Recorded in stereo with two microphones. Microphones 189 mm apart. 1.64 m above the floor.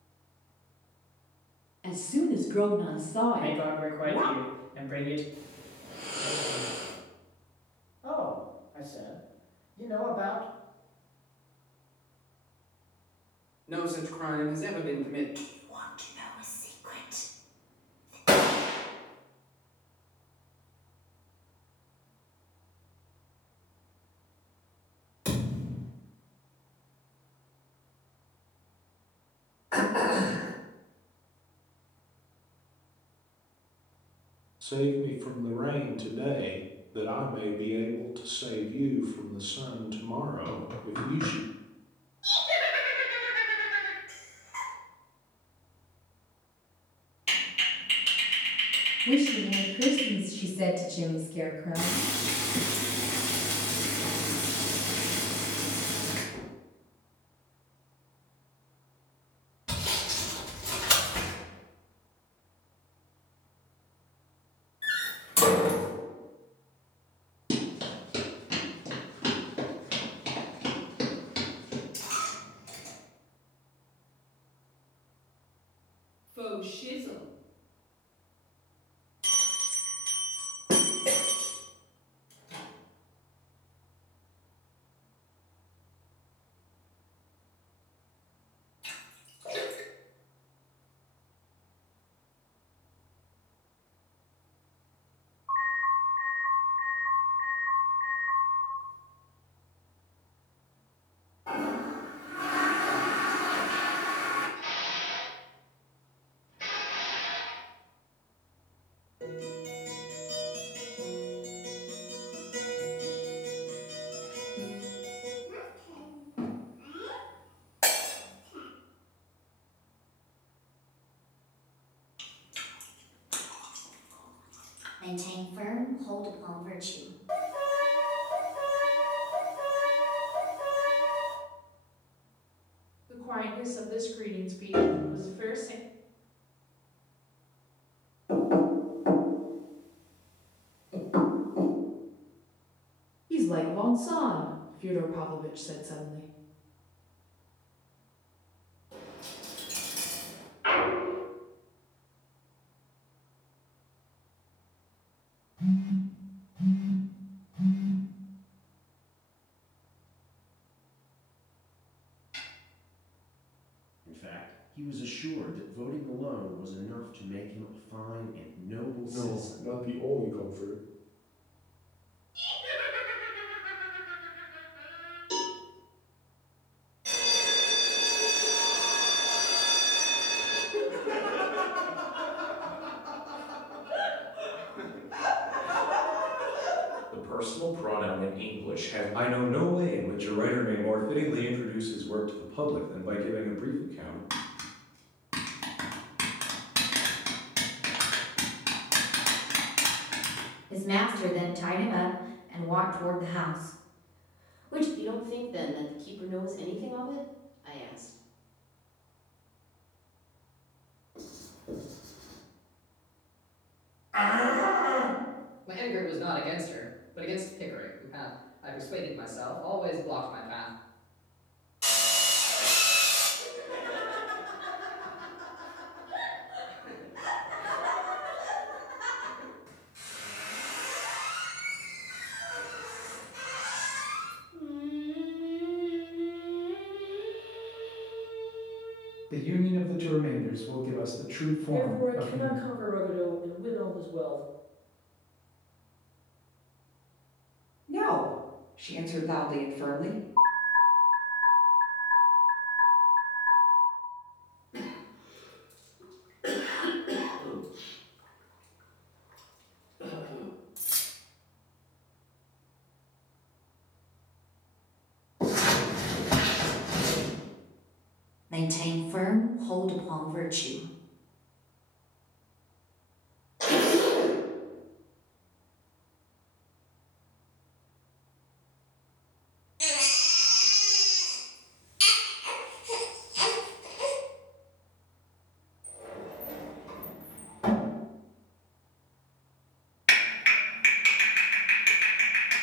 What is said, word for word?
As soon as Grognon saw it... May God requite wow. you, and bring it... Oh, I said, you know about... No such crime has ever been committed. Do you want to know a secret? Save me from the rain today, that I may be able to save you from the sun tomorrow, if you should. Wish you Merry Christmas, she said to Jimmy Scarecrow. Faux shizzle. Maintain firm hold upon virtue. The quietness of this greeting speech was the first thing. He's like von Sohn, Fyodor Pavlovich said suddenly. He was assured that voting alone was enough to make him a fine and noble no, citizen. No, not the only comfort. The personal pronoun in English has... I know no way in which a writer may more fittingly introduce his work to the public than by giving a brief account. His master then tied him up and walked toward the house. Which, you don't think then that the keeper knows anything of it? I asked. My anger was not against her, but against Pickering, who had, I persuaded myself, always blocked my path. The union of the two remainders will give us the true form. Therefore, I cannot conquer Ruggedo and win all his wealth. No, she answered loudly and firmly. Maintain firm hold upon virtue.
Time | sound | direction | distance
1.8 | a woman speaking | 45° left (ahead or behind) | 0.6 m
3.4 | a man speaking | 75° left (ahead or behind) | 1.0 m
5.3 | snoring | 50° right (ahead or behind) | 0.8 m
8.0 | a man speaking | 25° left (ahead or behind) | 1.3 m
13.7 | a man speaking | 10° left (ahead or behind) | 1.6 m
15.3 | whispering | 60° right (ahead or behind) | 0.7 m
18.3 | a gunshot | 20° right (ahead or behind) | 1.2 m
25.2 | a thud | 10° left (ahead or behind) | 1.3 m
29.7 | throat clearing | 35° left (ahead or behind) | 1.8 m
34.6 | a man speaking | 25° right (ahead or behind) | 0.6 m
40.5 | knocking | 35° left (ahead or behind) | 1.9 m
42.2 | laughter | 20° left (ahead or behind) | 1.6 m
44.1 | breathing | 10° left (ahead or behind) | 0.6 m
47.3 | a clap | 35° left (ahead or behind) | 1.3 m
49.0 | a woman speaking | 45° left (ahead or behind) | 1.3 m
51.8 | boiling | 15° left (ahead or behind) | 0.7 m
56.3 | a gunshot | 5° left (ahead or behind) | 1.7 m
59.7 | sawing | 5° right (ahead or behind) | 1.9 m
64.8 | a door slam | 30° left (ahead or behind) | 0.7 m
67.5 | running footsteps | 25° right (ahead or behind) | 1.8 m
71.9 | a dropped coin | 15° left (ahead or behind) | 1.5 m
76.3 | a woman speaking | 45° right (ahead or behind) | 0.8 m
79.2 | a bell | 45° right (ahead or behind) | 0.8 m
82.3 | a microwave | 60° left (ahead or behind) | 0.7 m
88.8 | a splash | 30° left (ahead or behind) | 1.1 m
95.5 | an alarm | 15° right (ahead or behind) | 1.6 m
101.5 | a toilet flushing | 20° left (ahead or behind) | 1.6 m
104.6 | dishes clattering | 40° left (ahead or behind) | 0.8 m
109.2 | a guitar | 45° right (ahead or behind) | 0.8 m
115.5 | a child speaking | 45° left (ahead or behind) | 0.5 m
117.8 | breaking glass | 15° left (ahead or behind) | 0.8 m
122.2 | chewing | 30° left (ahead or behind) | 0.7 m
125.0 | a woman speaking | 5° right (ahead or behind) | 1.5 m
127.3 | a violin | 5° left (ahead or behind) | 0.7 m
133.1 | a woman speaking | 20° right (ahead or behind) | 1.0 m
134.7 | a piano | 30° left (ahead or behind) | 1.3 m
138.3 | knocking | 70° left (ahead or behind) | 1.1 m
143.3 | a woman speaking | 15° left (ahead or behind) | 0.7 m
148.9 | a dropped coin | 25° left (ahead or behind) | 1.1 m
150.6 | a clunk | 65° left (ahead or behind) | 1.0 m
155.6 | a phone buzzing | 25° left (ahead or behind) | 1.5 m
162.3 | a snare drum | 40° left (ahead or behind) | 1.9 m
164.1 | a man speaking | 55° right (ahead or behind) | 0.9 m
169.0 | a man speaking | 15° left (ahead or behind) | 1.0 m
172.3 | laughter | 50° left (ahead or behind) | 1.2 m
175.3 | a cowbell | 5° right (ahead or behind) | 1.3 m
177.1 | a bell | 35° right (ahead or behind) | 1.1 m
180.7 | laughter | 10° right (ahead or behind) | 0.8 m
187.1 | a man speaking | 65° left (ahead or behind) | 0.9 m
189.1 | a man speaking | 25° right (ahead or behind) | 0.9 m
194.3 | tapping | 15° right (ahead or behind) | 0.5 m
200.7 | a woman speaking | 65° left (ahead or behind) | 1.0 m
204.9 | a woman speaking | 5° right (ahead or behind) | 1.2 m
211.2 | writing | 10° left (ahead or behind) | 1.5 m
214.1 | a shout | 65° left (ahead or behind) | 0.9 m
215.7 | a man speaking | 40° left (ahead or behind) | 1.3 m
221.8 | a drill | 30° left (ahead or behind) | 1.4 m
223.4 | laughter | 75° left (ahead or behind) | 0.9 m
229.7 | a squeak | 15° right (ahead or behind) | 0.8 m
234.5 | singing | 60° left (ahead or behind) | 0.8 m
239.3 | a man speaking | 50° left (ahead or behind) | 0.6 m
241.7 | a man speaking | 50° right (ahead or behind) | 1.1 m
247.9 | a woman speaking | 45° left (ahead or behind) | 1.1 m
250.4 | an alarm | 40° left (ahead or behind) | 1.9 m
254.7 | a cough | 70° left (ahead or behind) | 0.9 m
260.8 | keys jangling | 20° right (ahead or behind) | 0.5 m
265.4 | scissors | 20° left (ahead or behind) | 1.7 m
268.5 | a woman speaking | 10° left (ahead or behind) | 0.6 m
273.6 | a zipper | 40° left (ahead or behind) | 0.7 m
279.8 | a baby crying | 30° left (ahead or behind) | 0.6 m
285.8 | a sliding door | 5° right (ahead or behind) | 1.7 m
290.1 | a clap | 65° left (ahead or behind) | 0.7 m